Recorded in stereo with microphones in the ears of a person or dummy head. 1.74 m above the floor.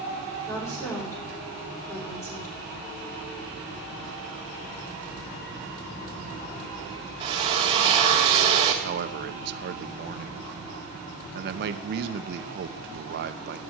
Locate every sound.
0.5 s a woman speaking: 20° left (ahead or behind), 6 m
7.2 s a drill: 30° right (ahead or behind), 1.6 m
8.8 s a man speaking: 55° right (ahead or behind), 1.1 m